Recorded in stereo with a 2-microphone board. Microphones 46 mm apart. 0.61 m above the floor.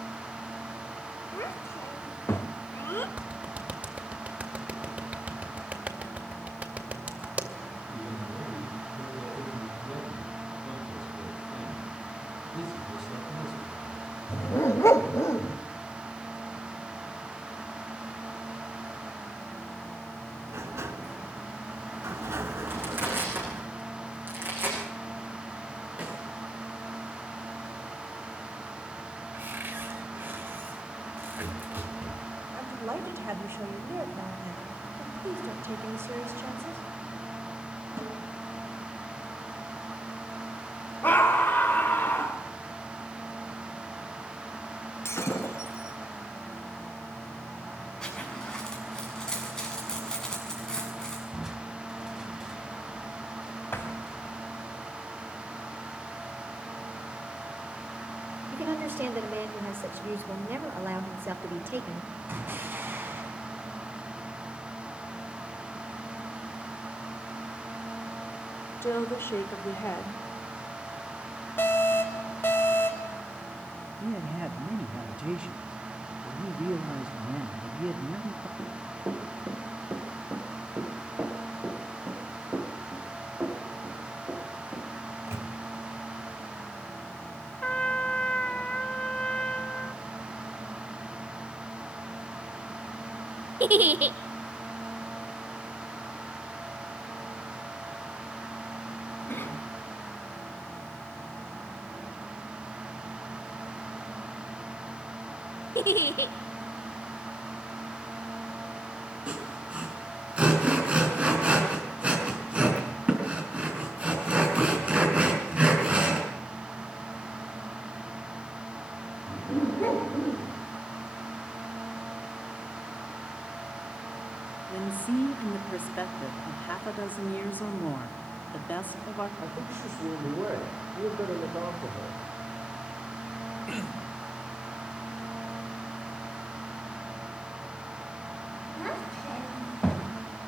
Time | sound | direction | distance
1.3 | a child speaking | 70° left (ahead or behind) | 1.7 m
3.2 | a clap | 30° right (ahead or behind) | 2 m
7.9 | a man speaking | 10° right (ahead or behind) | 6.5 m
14.3 | a dog barking | 85° left | 1.2 m
20.5 | a sliding door | 70° right (ahead or behind) | 1.2 m
22.7 | crushing | 45° right (ahead or behind) | 9.5 m
26.0 | a snare drum | 35° right (ahead or behind) | 8 m
29.3 | a cupboard door | 50° right (ahead or behind) | 2.5 m
32.6 | a woman speaking | 60° right (ahead or behind) | 2.5 m
38.0 | a snare drum | 65° right (ahead or behind) | 5.5 m
41.0 | a scream | 45° left (ahead or behind) | 2.5 m
45.0 | breaking glass | 70° left (ahead or behind) | 5 m
48.0 | a zipper | 10° left (ahead or behind) | 7 m
51.3 | crushing | 15° right (ahead or behind) | 3.5 m
53.7 | a door slam | 55° left (ahead or behind) | 3.5 m
58.5 | a woman speaking | 50° right (ahead or behind) | 2.5 m
62.3 | an explosion | 50° right (ahead or behind) | 3.5 m
68.8 | a woman speaking | 60° left (ahead or behind) | 1.5 m
71.6 | an alarm | 50° left (ahead or behind) | 3.5 m
74.0 | a man speaking | 20° right (ahead or behind) | 1.0 m
78.6 | running footsteps | 50° right (ahead or behind) | 4.5 m
85.1 | a microwave | 70° right (ahead or behind) | 3 m
87.6 | a trumpet | 20° left (ahead or behind) | 0.6 m
93.6 | a giggle | 45° right (ahead or behind) | 0.6 m
99.3 | a cough | 55° left (ahead or behind) | 3 m
105.8 | a giggle | 65° left (ahead or behind) | 0.6 m
109.3 | sawing | 30° right (ahead or behind) | 5 m
119.3 | a dog barking | 40° left (ahead or behind) | 4.5 m
124.7 | a woman speaking | 40° left (ahead or behind) | 1.4 m
129.4 | a man speaking | 60° right (ahead or behind) | 3 m
133.7 | throat clearing | 5° right (ahead or behind) | 1.4 m
138.8 | a child speaking | 10° left (ahead or behind) | 3 m